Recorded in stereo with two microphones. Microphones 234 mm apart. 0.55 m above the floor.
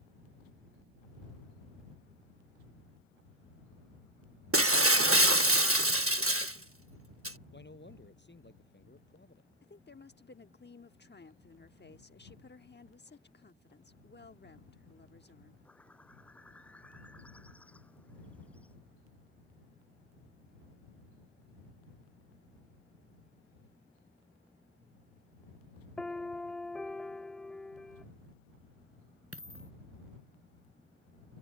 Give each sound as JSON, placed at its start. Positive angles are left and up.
{"t": 4.5, "sound": "breaking glass", "side_deg": -70}
{"t": 7.5, "sound": "a man speaking", "side_deg": 50}
{"t": 9.6, "sound": "a woman speaking", "side_deg": 45}
{"t": 15.7, "sound": "a bird", "side_deg": 5}
{"t": 26.0, "sound": "a piano", "side_deg": 0}
{"t": 29.3, "sound": "a dropped coin", "side_deg": -70}